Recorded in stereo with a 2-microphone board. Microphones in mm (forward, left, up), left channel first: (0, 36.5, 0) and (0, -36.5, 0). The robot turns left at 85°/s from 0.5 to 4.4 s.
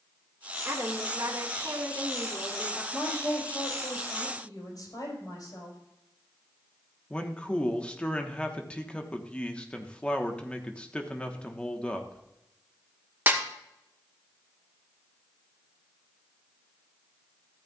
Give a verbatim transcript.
Adam was rather taller than usual when he got My home. whole heart goes out to you in spite of myself. When cool, stir in half a teacup of yeast and flour to make it stiff enough to mold up.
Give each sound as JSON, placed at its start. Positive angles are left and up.
{"t": 0.7, "sound": "a woman speaking", "azimuth_deg": -30, "distance_m": 1.7}
{"t": 2.9, "sound": "a woman speaking", "azimuth_deg": -175, "distance_m": 4.5}
{"t": 7.1, "sound": "a man speaking", "side_deg": 15, "distance_m": 1.0}
{"t": 13.3, "sound": "a snare drum", "side_deg": -25, "distance_m": 1.0}